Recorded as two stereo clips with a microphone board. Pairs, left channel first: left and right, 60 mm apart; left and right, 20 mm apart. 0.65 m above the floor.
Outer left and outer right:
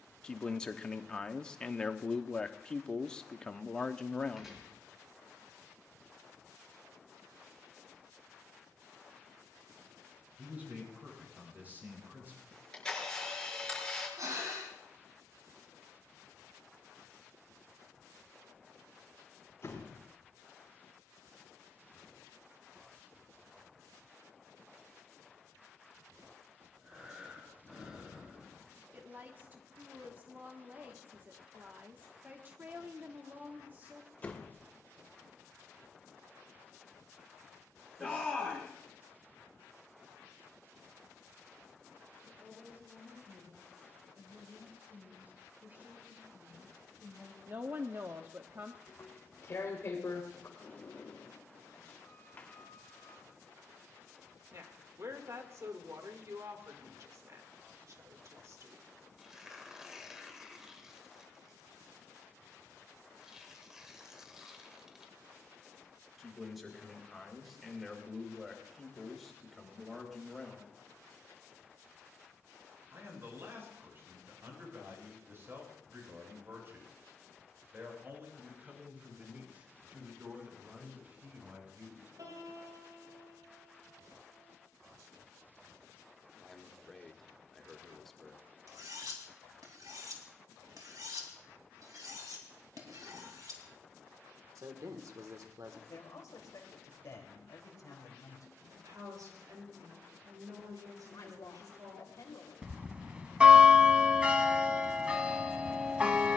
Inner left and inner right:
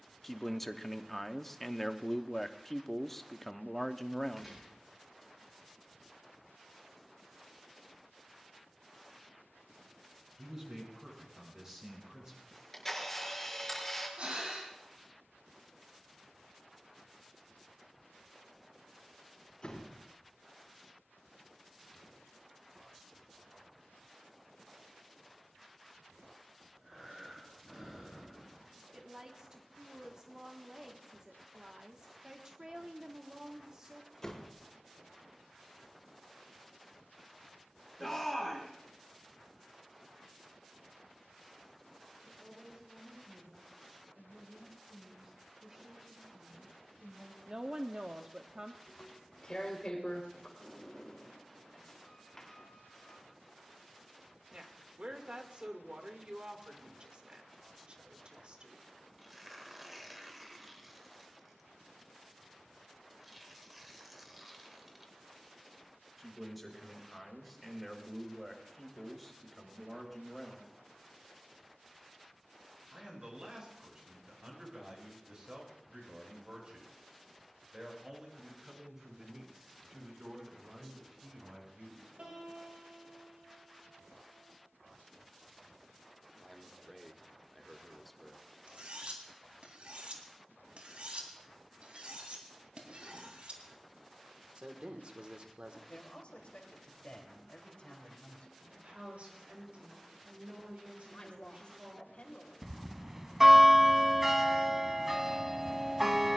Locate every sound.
0.2 s a man speaking: 15° left (ahead or behind), 0.8 m
4.4 s a gunshot: 5° right (ahead or behind), 7.5 m
10.4 s a man speaking: 30° right (ahead or behind), 8.5 m
12.5 s a camera shutter: 10° left (ahead or behind), 5.5 m
14.2 s breathing: 75° right (ahead or behind), 5 m
19.6 s a door slam: 45° left (ahead or behind), 5 m
26.6 s breathing: 15° right (ahead or behind), 4.5 m
28.9 s a woman speaking: 35° right (ahead or behind), 1.3 m
34.2 s a door slam: 25° left (ahead or behind), 1.8 m
38.0 s a shout: 10° right (ahead or behind), 6 m
42.2 s a woman speaking: 30° right (ahead or behind), 6.5 m
47.5 s a woman speaking: 40° right (ahead or behind), 0.8 m
48.9 s tearing paper: 45° left (ahead or behind), 3.5 m
50.6 s a sliding door: 30° left (ahead or behind), 1.8 m
54.5 s a woman speaking: 60° right (ahead or behind), 2 m
59.2 s tearing paper: 10° right (ahead or behind), 2 m
66.2 s a man speaking: centre (ahead or behind), 4 m
72.9 s a man speaking: 40° right (ahead or behind), 5.5 m
78.4 s a man speaking: 25° right (ahead or behind), 4.5 m
82.2 s a piano: 75° right (ahead or behind), 6 m
86.3 s a man speaking: 5° left (ahead or behind), 1.7 m
88.7 s cutlery clinking: 80° right, 3 m
94.5 s a man speaking: 60° right (ahead or behind), 1.6 m
95.9 s a man speaking: 75° left (ahead or behind), 3 m
98.6 s a woman speaking: 85° right, 8 m
101.0 s a woman speaking: 70° left (ahead or behind), 3 m
102.6 s a bell: 20° right (ahead or behind), 0.9 m